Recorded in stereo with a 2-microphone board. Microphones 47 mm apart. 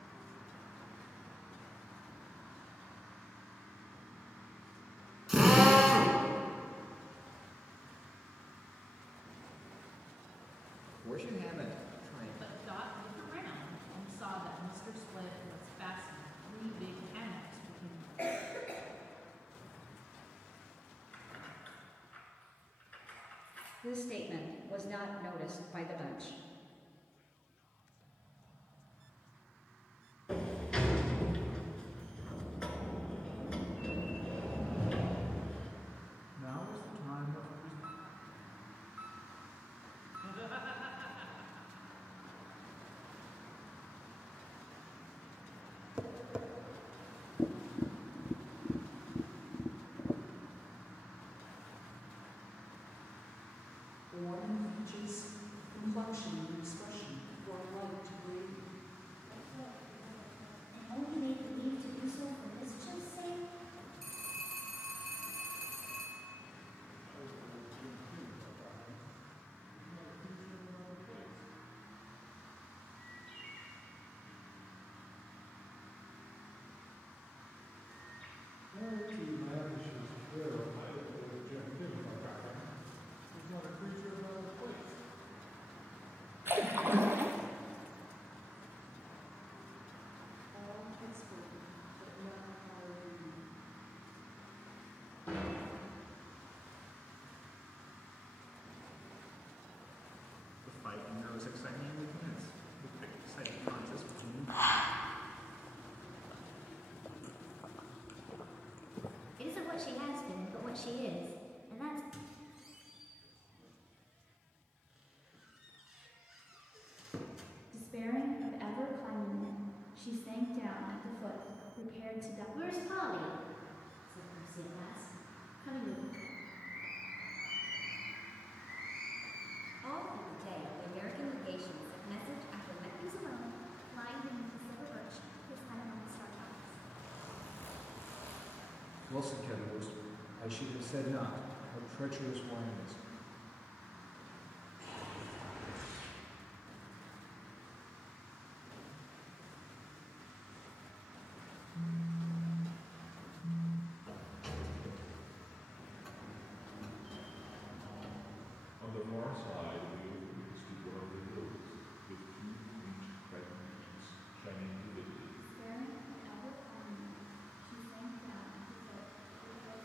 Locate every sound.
5.3 s a drill: 5° right (ahead or behind), 1.3 m
10.9 s a man speaking: centre (ahead or behind), 1.1 m
12.4 s a woman speaking: 20° right (ahead or behind), 1.0 m
18.2 s a cough: 35° left (ahead or behind), 2 m
21.1 s keys jangling: 30° left (ahead or behind), 1.4 m
23.8 s a woman speaking: 15° left (ahead or behind), 1.7 m
30.3 s a sliding door: 20° left (ahead or behind), 0.9 m
34.8 s a whoosh: 25° right (ahead or behind), 1.8 m
36.4 s a man speaking: 15° right (ahead or behind), 1.3 m
37.8 s a camera shutter: 30° right (ahead or behind), 0.7 m
40.2 s laughter: 25° right (ahead or behind), 1.2 m
46.0 s tapping: 25° right (ahead or behind), 0.6 m
47.4 s tapping: 80° left, 0.5 m
54.1 s a woman speaking: 70° left (ahead or behind), 3.5 m
59.3 s a woman speaking: 5° right (ahead or behind), 2.5 m
60.7 s a woman speaking: 65° left (ahead or behind), 3.5 m
64.0 s a phone ringing: 5° left (ahead or behind), 2 m
67.0 s a man speaking: 15° left (ahead or behind), 3 m
73.0 s a bird: 20° left (ahead or behind), 1.8 m
78.7 s a man speaking: 15° left (ahead or behind), 3.5 m
80.7 s a man speaking: 70° left (ahead or behind), 3 m
86.5 s a splash: 55° right (ahead or behind), 0.8 m
90.5 s a woman speaking: 55° right (ahead or behind), 2 m
95.3 s dishes clattering: 35° left (ahead or behind), 3 m
100.7 s a man speaking: 20° left (ahead or behind), 1.0 m
103.5 s a pop: 60° left (ahead or behind), 0.6 m
109.4 s a woman speaking: 15° left (ahead or behind), 1.2 m
112.1 s a squeak: 10° right (ahead or behind), 1.3 m
117.7 s a woman speaking: 5° left (ahead or behind), 2.5 m
122.5 s a woman speaking: 25° left (ahead or behind), 1.4 m
126.1 s a bird: 15° left (ahead or behind), 1.4 m
129.8 s a woman speaking: 10° right (ahead or behind), 1.5 m
133.0 s a woman speaking: 20° left (ahead or behind), 1.2 m
136.9 s a zipper: 55° left (ahead or behind), 1.4 m
139.1 s a man speaking: 5° right (ahead or behind), 1.5 m
144.8 s a whoosh: 10° left (ahead or behind), 3 m
151.6 s a phone buzzing: 20° left (ahead or behind), 1.2 m
154.1 s a sliding door: centre (ahead or behind), 0.7 m
158.8 s a man speaking: 45° left (ahead or behind), 2.5 m
165.4 s a woman speaking: 30° right (ahead or behind), 2 m